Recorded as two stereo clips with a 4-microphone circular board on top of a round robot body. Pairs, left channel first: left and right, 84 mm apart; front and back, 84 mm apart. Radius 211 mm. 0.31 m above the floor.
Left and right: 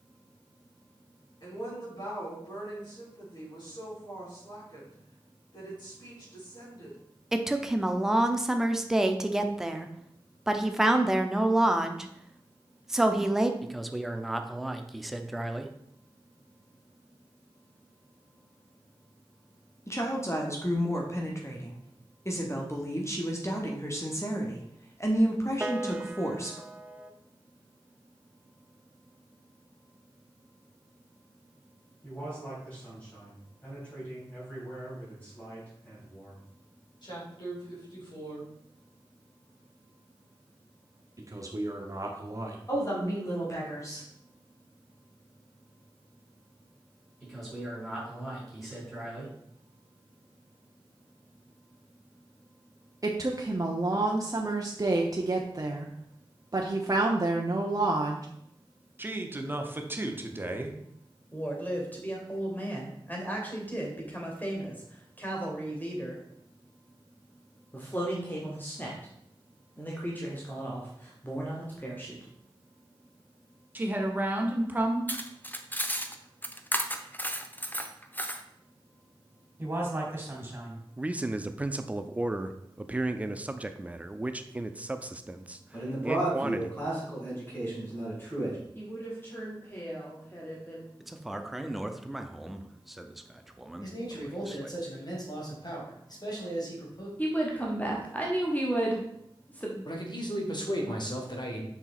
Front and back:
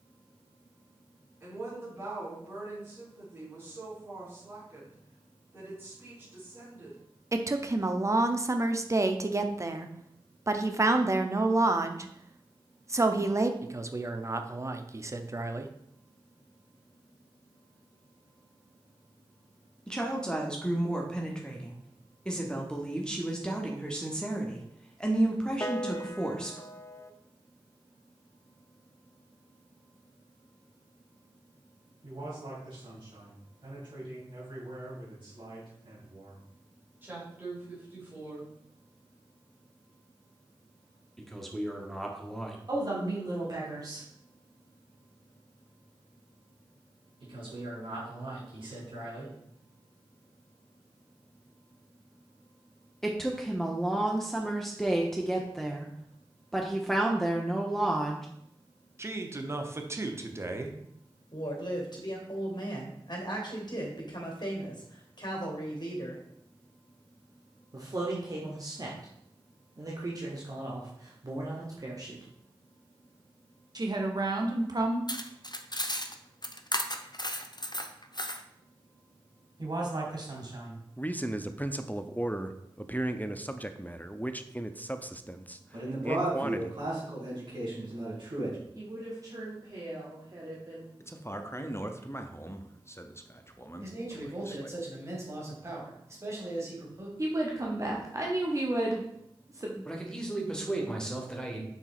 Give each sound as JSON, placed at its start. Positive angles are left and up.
{"t": 1.4, "sound": "a woman speaking", "azimuth_deg": 125, "distance_m": 4.5}
{"t": 7.3, "sound": "a woman speaking", "azimuth_deg": -170, "distance_m": 1.1}
{"t": 13.6, "sound": "a man speaking", "azimuth_deg": 180, "distance_m": 0.9}
{"t": 19.9, "sound": "a woman speaking", "azimuth_deg": 75, "distance_m": 1.6}
{"t": 25.6, "sound": "a piano", "azimuth_deg": -25, "distance_m": 0.9}
{"t": 32.0, "sound": "a man speaking", "azimuth_deg": 155, "distance_m": 4.0}
{"t": 37.0, "sound": "a woman speaking", "azimuth_deg": 115, "distance_m": 4.5}
{"t": 41.2, "sound": "a man speaking", "azimuth_deg": -85, "distance_m": 1.8}
{"t": 42.7, "sound": "a woman speaking", "azimuth_deg": 140, "distance_m": 3.5}
{"t": 47.2, "sound": "a man speaking", "azimuth_deg": 180, "distance_m": 4.5}
{"t": 53.0, "sound": "a woman speaking", "azimuth_deg": -85, "distance_m": 1.1}
{"t": 59.0, "sound": "a man speaking", "azimuth_deg": -140, "distance_m": 1.3}
{"t": 61.3, "sound": "a woman speaking", "azimuth_deg": 20, "distance_m": 2.5}
{"t": 67.7, "sound": "a man speaking", "azimuth_deg": 150, "distance_m": 1.7}
{"t": 73.8, "sound": "a woman speaking", "azimuth_deg": -155, "distance_m": 1.8}
{"t": 75.1, "sound": "cutlery clinking", "azimuth_deg": 25, "distance_m": 0.8}
{"t": 79.6, "sound": "a man speaking", "azimuth_deg": -155, "distance_m": 3.0}
{"t": 81.0, "sound": "a man speaking", "azimuth_deg": -40, "distance_m": 0.8}
{"t": 85.7, "sound": "a man speaking", "azimuth_deg": 155, "distance_m": 4.5}
{"t": 88.8, "sound": "a woman speaking", "azimuth_deg": 145, "distance_m": 1.9}
{"t": 91.0, "sound": "a man speaking", "azimuth_deg": -5, "distance_m": 1.0}
{"t": 93.8, "sound": "a man speaking", "azimuth_deg": 125, "distance_m": 3.0}
{"t": 97.2, "sound": "a woman speaking", "azimuth_deg": 155, "distance_m": 1.7}
{"t": 99.8, "sound": "a man speaking", "azimuth_deg": 80, "distance_m": 2.0}